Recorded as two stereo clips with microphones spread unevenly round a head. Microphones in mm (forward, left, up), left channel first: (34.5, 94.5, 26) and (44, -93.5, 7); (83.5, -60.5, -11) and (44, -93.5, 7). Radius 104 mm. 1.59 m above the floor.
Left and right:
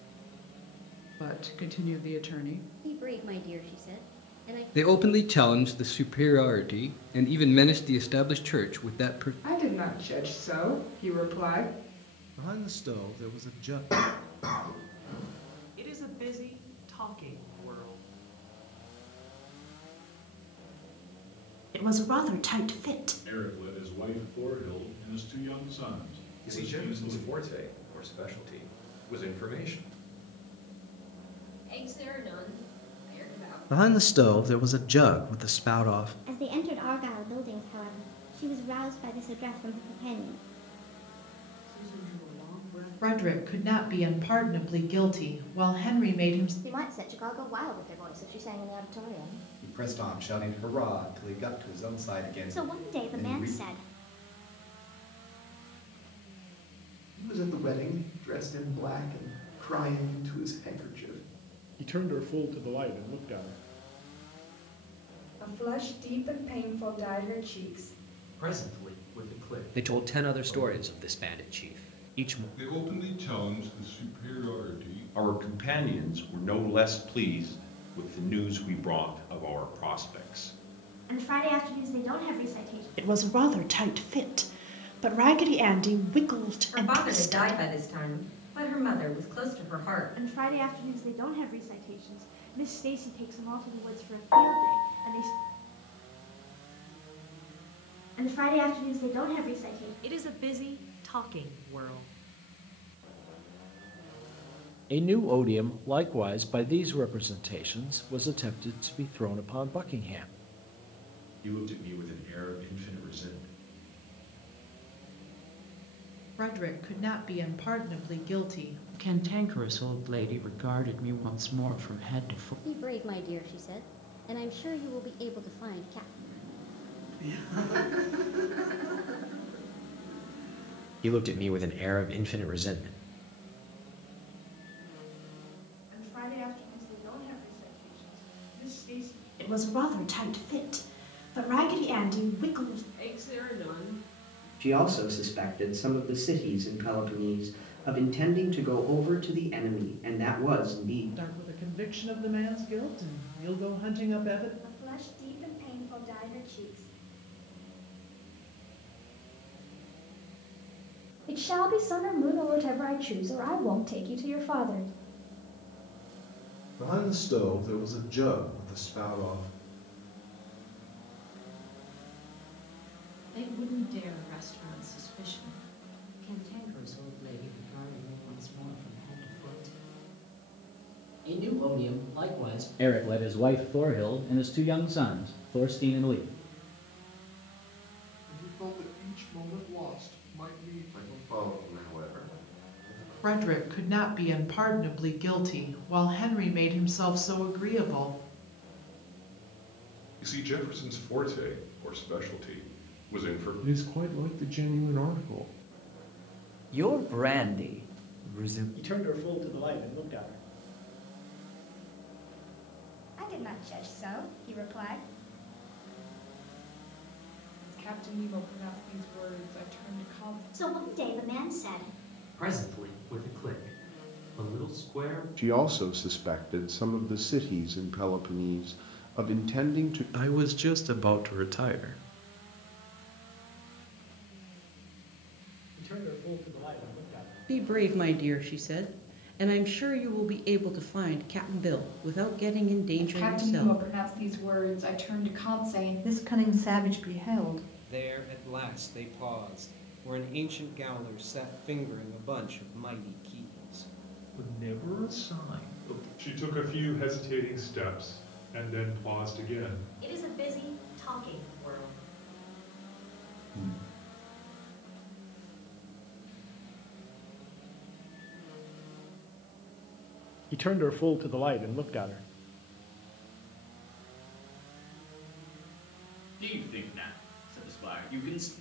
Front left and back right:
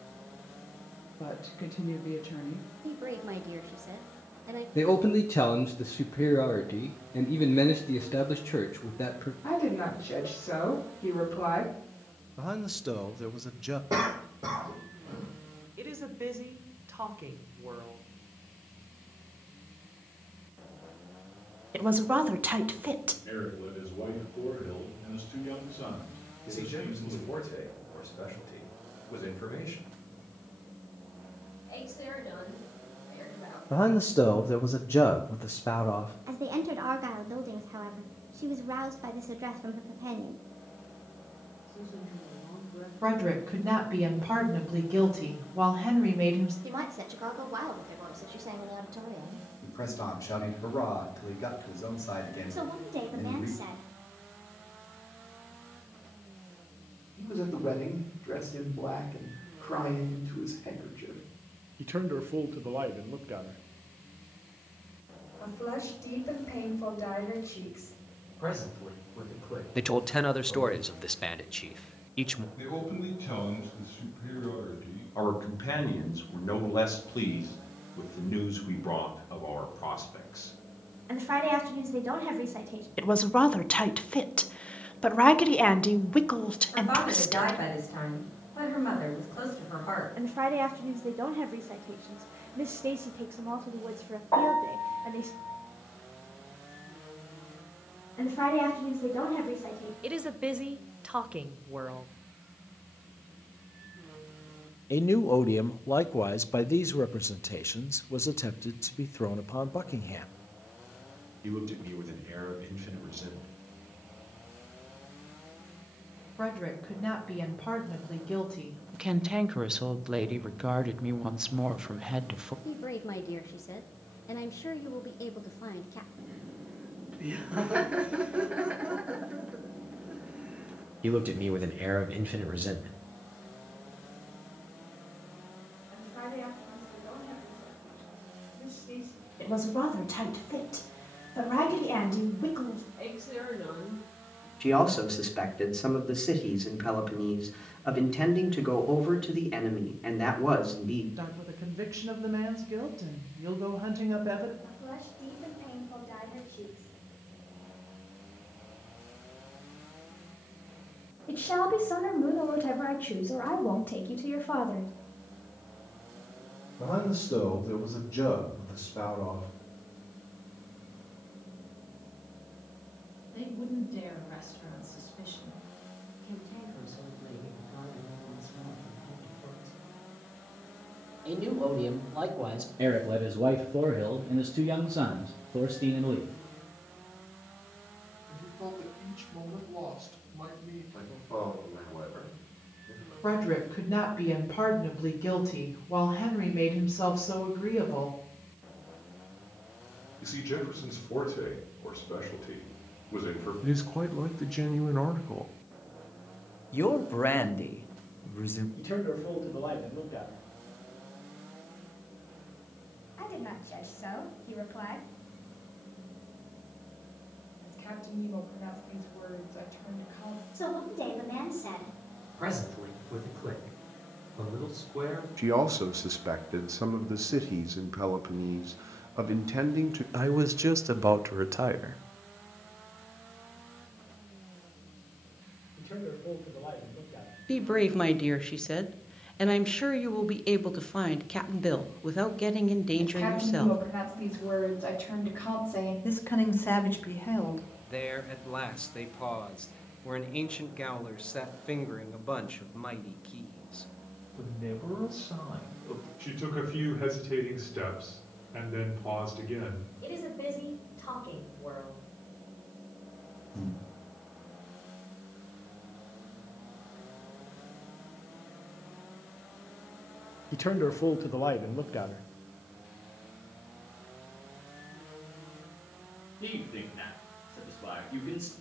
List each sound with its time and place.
1.2 s a woman speaking: 90° left, 1.0 m
2.8 s a woman speaking: 145° right, 0.9 m
4.8 s a man speaking: 105° left, 0.5 m
9.4 s a woman speaking: 80° left, 3 m
12.4 s a man speaking: 70° right, 0.6 m
13.9 s a cough: 170° left, 2 m
15.8 s a woman speaking: 110° right, 1.3 m
21.7 s a woman speaking: 105° right, 1.0 m
23.2 s a man speaking: 95° left, 4 m
26.5 s a man speaking: 60° left, 2 m
31.7 s a woman speaking: 55° left, 3.5 m
33.7 s a man speaking: 115° left, 0.5 m
36.3 s a woman speaking: 150° right, 0.5 m
41.7 s a woman speaking: 95° left, 4 m
43.0 s a woman speaking: 145° left, 1.6 m
46.6 s a woman speaking: 165° right, 1.1 m
49.6 s a man speaking: 45° left, 3 m
52.5 s a woman speaking: 175° right, 0.9 m
57.2 s a man speaking: 95° left, 4 m
61.8 s a man speaking: 140° right, 0.8 m
65.4 s a woman speaking: 30° left, 3.5 m
68.4 s a man speaking: 120° left, 2 m
69.8 s a man speaking: 45° right, 0.6 m
72.6 s a man speaking: 95° left, 4.5 m
75.2 s a man speaking: 50° left, 1.4 m
81.1 s a woman speaking: 110° right, 2.0 m
83.0 s a woman speaking: 35° right, 0.8 m
86.7 s a woman speaking: 85° left, 4 m
90.2 s a woman speaking: 115° right, 0.6 m
94.3 s a piano: 90° left, 4 m
98.2 s a woman speaking: 80° left, 3 m
100.0 s a woman speaking: 80° right, 0.8 m
104.9 s a man speaking: 5° right, 0.5 m
111.4 s a man speaking: 120° right, 1.9 m
116.4 s a woman speaking: 130° left, 1.1 m
118.9 s a woman speaking: 75° right, 0.8 m
122.7 s a woman speaking: 30° left, 0.7 m
126.2 s laughter: 80° right, 1.0 m
131.0 s a man speaking: straight behind, 0.6 m
135.9 s a woman speaking: 110° left, 3.5 m
139.4 s a woman speaking: 90° left, 2.5 m
142.9 s a woman speaking: 135° left, 1.2 m
144.6 s a man speaking: 40° right, 1.6 m
151.2 s a woman speaking: 145° right, 0.8 m
154.6 s a woman speaking: 95° left, 4 m
161.3 s a woman speaking: straight ahead, 1.5 m
166.8 s a man speaking: 95° left, 3 m
173.3 s a woman speaking: 95° left, 4.5 m
176.2 s a woman speaking: 90° left, 3.5 m
181.2 s a man speaking: 90° right, 2.5 m
182.8 s a man speaking: 170° left, 0.6 m
188.3 s a woman speaking: 175° left, 3.5 m
190.9 s a man speaking: 100° left, 3.5 m
193.2 s a woman speaking: 85° left, 1.7 m
200.2 s a man speaking: 65° left, 2.5 m
203.6 s a man speaking: 40° right, 0.8 m
206.7 s a man speaking: 5° right, 1.0 m
208.8 s a man speaking: 65° left, 2 m
213.2 s a woman speaking: 5° left, 2.5 m
217.6 s a woman speaking: 35° left, 3 m
220.5 s a woman speaking: 90° left, 3.5 m
222.4 s a man speaking: 175° right, 3.5 m
225.4 s a man speaking: 155° right, 0.6 m
230.1 s a man speaking: 110° right, 0.6 m
235.8 s a man speaking: 90° left, 4 m
237.5 s a woman speaking: 50° right, 0.9 m
243.0 s a woman speaking: 120° left, 3 m
246.0 s a woman speaking: 5° right, 1.6 m
247.9 s a man speaking: 30° right, 1.1 m
254.4 s a man speaking: 135° left, 1.5 m
256.2 s a man speaking: 150° left, 3 m
260.0 s a woman speaking: 95° left, 4.5 m
263.5 s breathing: 40° right, 1.4 m
270.5 s a man speaking: 20° left, 0.7 m
276.4 s a man speaking: 105° left, 3.5 m